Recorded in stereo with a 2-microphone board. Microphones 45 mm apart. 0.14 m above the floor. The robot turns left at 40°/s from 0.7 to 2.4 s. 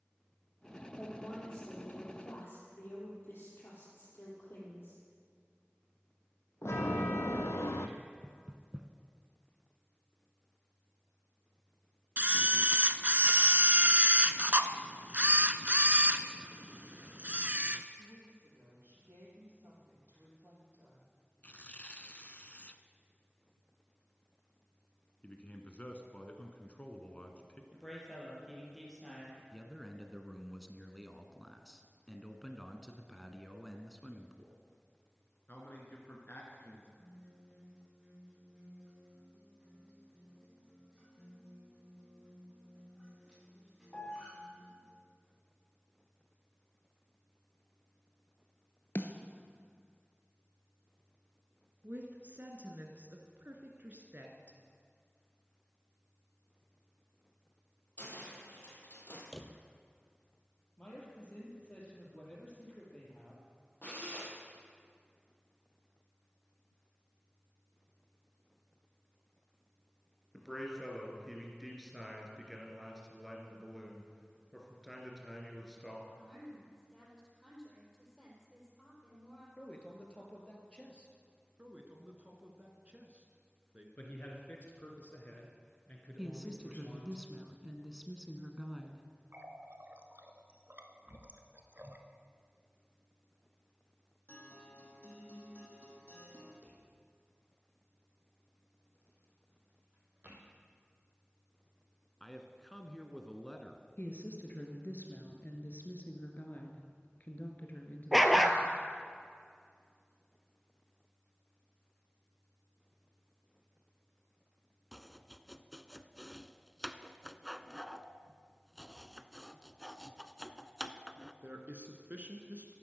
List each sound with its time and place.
1.0 s a woman speaking: straight behind, 5 m; by 5.0 s 125° left, 5 m
6.6 s a chime: 85° left, 1.1 m
8.0 s knocking: 25° right (ahead or behind), 0.8 m
12.2 s a camera shutter: 40° right (ahead or behind), 0.6 m
17.9 s a woman speaking: 60° right (ahead or behind), 6.5 m
21.4 s tearing paper: 35° left (ahead or behind), 0.6 m
25.2 s a man speaking: 30° left (ahead or behind), 1.4 m
27.7 s a man speaking: 5° right (ahead or behind), 4 m
29.5 s a man speaking: 10° left (ahead or behind), 1.1 m
35.5 s a man speaking: 40° left (ahead or behind), 2 m
37.0 s a guitar: 10° right (ahead or behind), 5.5 m
43.9 s a piano: 30° left (ahead or behind), 5 m
49.0 s a snare drum: 55° left (ahead or behind), 1.1 m
51.8 s a woman speaking: 45° right (ahead or behind), 1.6 m
58.0 s a cupboard door: 45° left (ahead or behind), 2.5 m
59.3 s a drawer: 5° left (ahead or behind), 1.2 m
60.8 s a man speaking: 35° left (ahead or behind), 4.5 m
63.8 s a drill: 35° left (ahead or behind), 5.5 m
70.3 s a man speaking: 5° right (ahead or behind), 2.5 m
76.1 s a woman speaking: centre (ahead or behind), 4 m
79.6 s a man speaking: 25° left (ahead or behind), 2.5 m
81.6 s a man speaking: 30° right (ahead or behind), 1.8 m
84.0 s a man speaking: 40° left (ahead or behind), 2.5 m
86.2 s a woman speaking: 20° right (ahead or behind), 1.3 m
89.3 s a running tap: 45° right (ahead or behind), 1.1 m
94.3 s a guitar: 50° left (ahead or behind), 5 m
96.6 s a drawer: 35° right (ahead or behind), 3 m
102.2 s a man speaking: 15° left (ahead or behind), 1.3 m
104.0 s a woman speaking: 40° left (ahead or behind), 1.9 m
108.1 s a dog barking: 5° right (ahead or behind), 0.9 m
114.9 s chopping: centre (ahead or behind), 0.5 m
121.4 s a man speaking: 40° right (ahead or behind), 1.8 m